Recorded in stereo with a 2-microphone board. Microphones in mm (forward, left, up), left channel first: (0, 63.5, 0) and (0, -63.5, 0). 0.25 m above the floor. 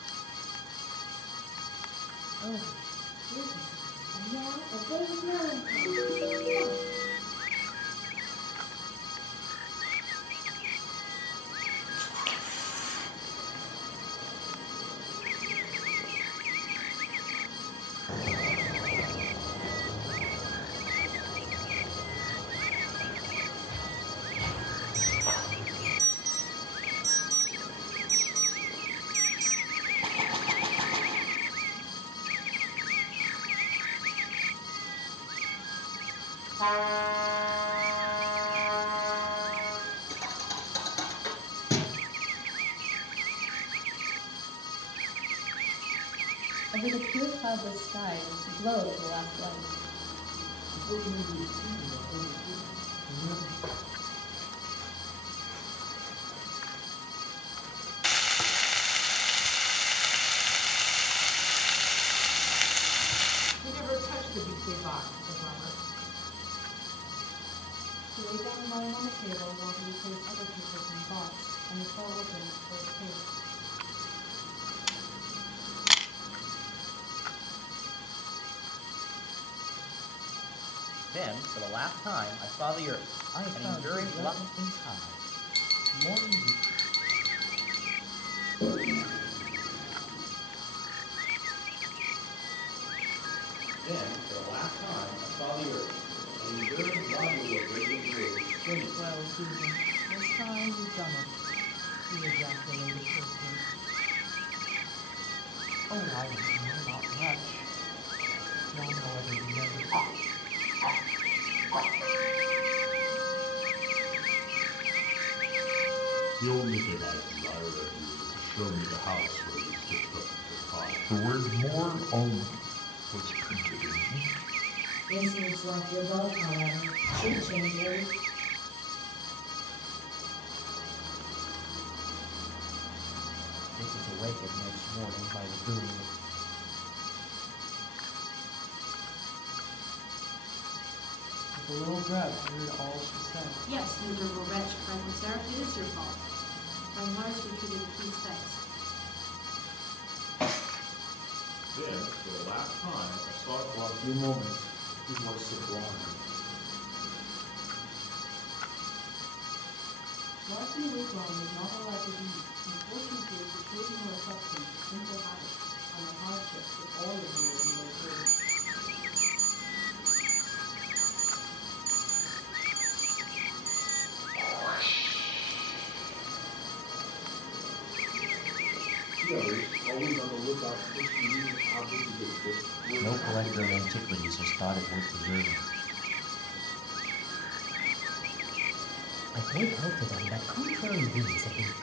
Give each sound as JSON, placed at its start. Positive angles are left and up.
{"t": 2.4, "sound": "a woman speaking", "side_deg": -10, "distance_m": 1.2}
{"t": 4.1, "sound": "a woman speaking", "side_deg": 25, "distance_m": 5.5}
{"t": 5.7, "sound": "a ringtone", "side_deg": 35, "distance_m": 2.5}
{"t": 12.0, "sound": "a camera shutter", "side_deg": 80, "distance_m": 4.0}
{"t": 18.1, "sound": "footsteps", "side_deg": 30, "distance_m": 1.2}
{"t": 24.9, "sound": "an alarm", "side_deg": -25, "distance_m": 1.5}
{"t": 30.0, "sound": "a gunshot", "side_deg": -45, "distance_m": 0.5}
{"t": 36.6, "sound": "a trumpet", "side_deg": 30, "distance_m": 7.0}
{"t": 40.1, "sound": "a thud", "side_deg": 25, "distance_m": 2.5}
{"t": 46.7, "sound": "a woman speaking", "side_deg": -40, "distance_m": 1.8}
{"t": 50.8, "sound": "a man speaking", "side_deg": 75, "distance_m": 5.5}
{"t": 53.6, "sound": "tearing paper", "side_deg": -5, "distance_m": 5.5}
{"t": 58.0, "sound": "frying", "side_deg": 0, "distance_m": 1.1}
{"t": 63.6, "sound": "a woman speaking", "side_deg": 0, "distance_m": 3.0}
{"t": 68.2, "sound": "a woman speaking", "side_deg": 45, "distance_m": 2.0}
{"t": 74.9, "sound": "a camera shutter", "side_deg": -5, "distance_m": 0.7}
{"t": 81.1, "sound": "a man speaking", "side_deg": -15, "distance_m": 0.9}
{"t": 83.3, "sound": "a man speaking", "side_deg": 30, "distance_m": 1.1}
{"t": 85.5, "sound": "tapping", "side_deg": 45, "distance_m": 1.5}
{"t": 88.6, "sound": "a toilet flushing", "side_deg": 70, "distance_m": 2.0}
{"t": 93.8, "sound": "a man speaking", "side_deg": 80, "distance_m": 5.0}
{"t": 99.0, "sound": "a woman speaking", "side_deg": -20, "distance_m": 1.0}
{"t": 105.9, "sound": "a woman speaking", "side_deg": 10, "distance_m": 1.3}
{"t": 109.9, "sound": "ticking", "side_deg": 40, "distance_m": 5.0}
{"t": 112.0, "sound": "a trumpet", "side_deg": -5, "distance_m": 1.5}
{"t": 116.4, "sound": "a man speaking", "side_deg": 45, "distance_m": 1.9}
{"t": 121.1, "sound": "a man speaking", "side_deg": 5, "distance_m": 1.3}
{"t": 125.1, "sound": "a woman speaking", "side_deg": 70, "distance_m": 4.5}
{"t": 127.0, "sound": "a zipper", "side_deg": 10, "distance_m": 6.0}
{"t": 133.8, "sound": "a man speaking", "side_deg": -20, "distance_m": 1.1}
{"t": 141.6, "sound": "a woman speaking", "side_deg": 35, "distance_m": 1.5}
{"t": 143.7, "sound": "a woman speaking", "side_deg": -15, "distance_m": 3.0}
{"t": 150.4, "sound": "breaking glass", "side_deg": 10, "distance_m": 5.0}
{"t": 151.8, "sound": "a man speaking", "side_deg": 55, "distance_m": 3.5}
{"t": 153.7, "sound": "a man speaking", "side_deg": 35, "distance_m": 7.0}
{"t": 160.5, "sound": "a woman speaking", "side_deg": 55, "distance_m": 2.5}
{"t": 167.4, "sound": "an alarm", "side_deg": -60, "distance_m": 2.0}
{"t": 174.3, "sound": "a whoosh", "side_deg": 40, "distance_m": 5.0}
{"t": 179.2, "sound": "a man speaking", "side_deg": 10, "distance_m": 5.0}
{"t": 183.0, "sound": "a man speaking", "side_deg": 35, "distance_m": 1.1}
{"t": 189.3, "sound": "a man speaking", "side_deg": -20, "distance_m": 1.0}